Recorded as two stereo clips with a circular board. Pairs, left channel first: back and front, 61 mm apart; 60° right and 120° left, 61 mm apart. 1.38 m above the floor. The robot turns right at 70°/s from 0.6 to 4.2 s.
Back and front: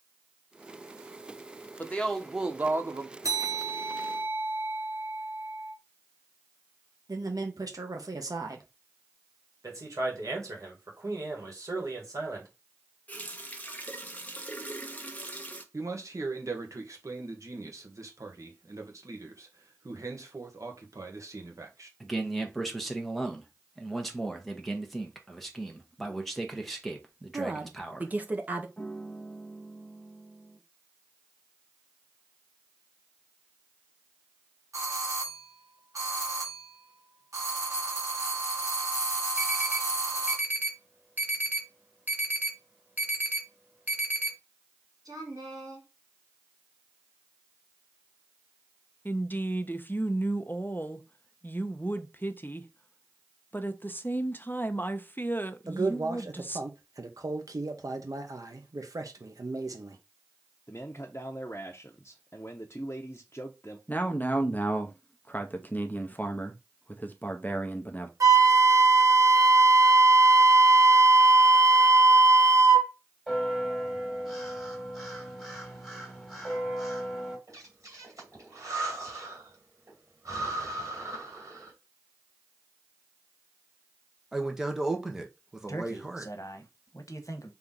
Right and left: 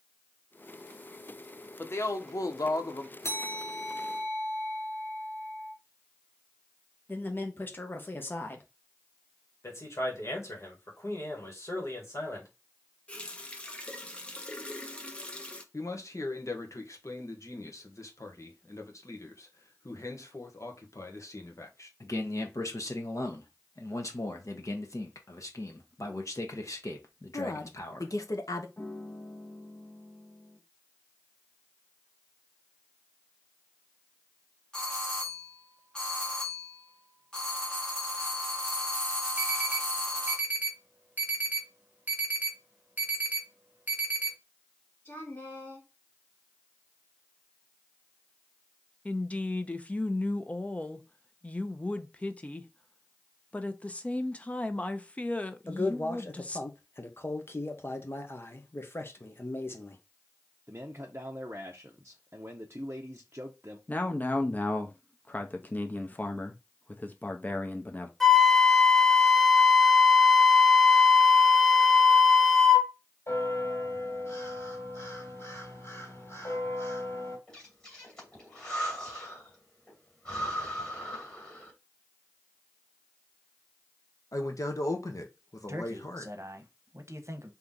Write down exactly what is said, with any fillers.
But the old bulldog of a... Then the men pushed her roughly aside. Betsy tried to answer him, for Queen Anne was surly and silent. We must here endeavor to explain the genius of this party and of its leaders, who henceforth occupy the scene of action. Again the Empress was sitting alone, and once more they began to think of a scheme by which they could escape the dragon's God, power. The gifted abbot... Indeed, if you knew all, you would pity. But at the same time, I fear... A good wash at the pump and a cold key applied to my eye refreshed me amazingly. The men cut down their rations, and when the two ladies joked them... Now, now, now, cried the Canadian farmer with his barbarian benevolence. I went down to open it with a Turkey, light heart. Said I. What do you think of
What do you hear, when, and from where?
1.8 s a woman speaking: 120° right, 0.8 m; by 3.1 s 25° right, 0.8 m
3.2 s a bell: 20° right, 0.8 m; by 5.8 s 50° left, 0.8 m
7.1 s a woman speaking: 5° right, 0.9 m
9.6 s a man speaking: 20° right, 1.9 m
13.1 s a running tap: 125° right, 0.7 m
15.7 s a man speaking: 25° right, 1.0 m
22.0 s a man speaking: 90° right, 0.8 m
27.3 s a woman speaking: 60° right, 0.8 m
28.8 s a piano: 105° right, 0.9 m
34.7 s a doorbell: 15° left, 2 m
39.4 s an alarm: 60° left, 1.2 m
45.0 s a woman speaking: 5° right, 2.5 m
49.0 s a woman speaking: 125° right, 0.5 m
55.7 s a man speaking: 10° right, 0.9 m
60.7 s a man speaking: 155° left, 0.5 m
63.9 s a man speaking: 120° right, 0.7 m
68.2 s a flute: 25° left, 1.1 m
73.3 s a bell: 90° right, 1.8 m
77.5 s breathing: 15° left, 2.5 m
84.3 s a man speaking: 80° right, 0.9 m
85.7 s a man speaking: 155° left, 0.8 m